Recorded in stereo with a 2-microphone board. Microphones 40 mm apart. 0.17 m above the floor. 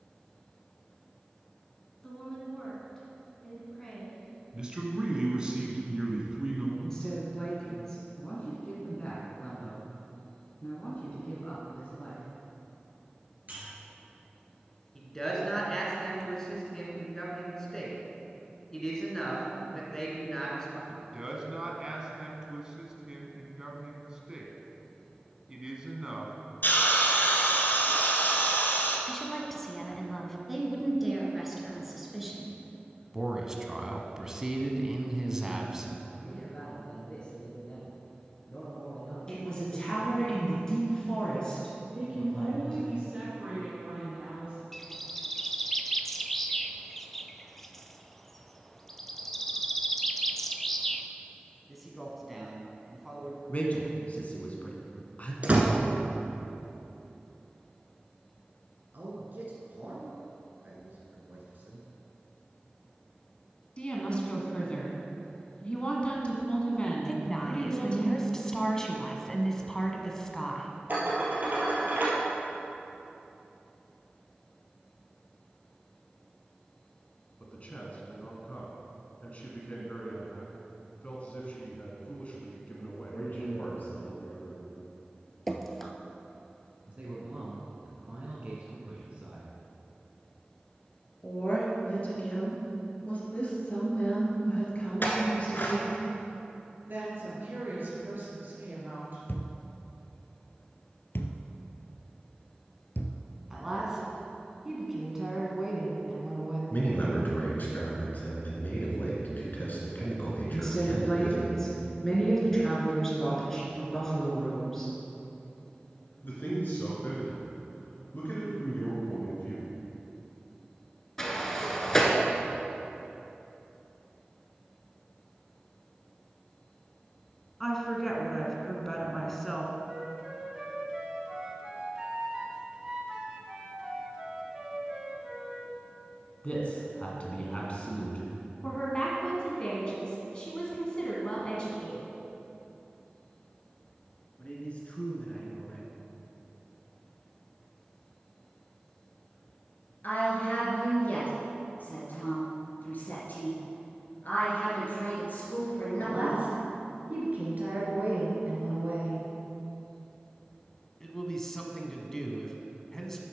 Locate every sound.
2.0 s a woman speaking: 10° left (ahead or behind), 1.9 m
4.5 s a man speaking: 25° right (ahead or behind), 1.7 m
6.8 s a woman speaking: 15° left (ahead or behind), 3 m
8.2 s a man speaking: 35° left (ahead or behind), 1.7 m
13.5 s a buzzer: 45° right (ahead or behind), 3 m
14.9 s a man speaking: 15° left (ahead or behind), 2 m
20.9 s a man speaking: 20° right (ahead or behind), 1.3 m
26.6 s a hiss: 60° left (ahead or behind), 1.1 m
29.1 s a woman speaking: 5° left (ahead or behind), 1.1 m
30.5 s a woman speaking: 5° right (ahead or behind), 2.0 m
33.1 s a man speaking: 15° right (ahead or behind), 1.0 m
36.1 s a man speaking: 25° left (ahead or behind), 2.5 m
39.3 s a man speaking: 20° left (ahead or behind), 2.5 m
41.9 s a woman speaking: 30° right (ahead or behind), 2 m
44.7 s a bird: 10° left (ahead or behind), 0.6 m
51.7 s a man speaking: centre (ahead or behind), 1.1 m
53.5 s a man speaking: 40° left (ahead or behind), 1.6 m
55.4 s a door slam: 40° right (ahead or behind), 1.3 m
58.9 s a man speaking: 55° right (ahead or behind), 1.8 m
63.8 s a woman speaking: 30° left (ahead or behind), 1.6 m
67.0 s a woman speaking: 15° left (ahead or behind), 1.0 m
70.9 s dishes clattering: 50° right (ahead or behind), 2.5 m
77.4 s a man speaking: 35° left (ahead or behind), 1.6 m
83.1 s a man speaking: 55° left (ahead or behind), 3 m
85.5 s dripping: 5° left (ahead or behind), 0.8 m
86.9 s a man speaking: 40° right (ahead or behind), 1.5 m
91.2 s a woman speaking: 35° left (ahead or behind), 2.5 m
95.0 s a clink: 55° left (ahead or behind), 1.6 m
96.9 s a woman speaking: 55° right (ahead or behind), 3 m
99.3 s a thud: 70° left (ahead or behind), 0.7 m
103.5 s a woman speaking: 15° right (ahead or behind), 1.9 m
106.7 s a man speaking: 50° left (ahead or behind), 2.5 m
110.5 s a woman speaking: 10° left (ahead or behind), 3 m
116.2 s a man speaking: 50° left (ahead or behind), 2.5 m
121.2 s a sliding door: 15° left (ahead or behind), 1.2 m
127.6 s a woman speaking: 5° left (ahead or behind), 1.5 m
129.8 s a flute: 20° right (ahead or behind), 1.3 m
136.4 s a man speaking: 30° left (ahead or behind), 2.0 m
138.6 s a woman speaking: 25° left (ahead or behind), 1.5 m
144.4 s a man speaking: 35° left (ahead or behind), 2 m
150.0 s a woman speaking: 50° left (ahead or behind), 3 m
156.0 s a woman speaking: 45° right (ahead or behind), 2.5 m
161.0 s a man speaking: 15° left (ahead or behind), 1.0 m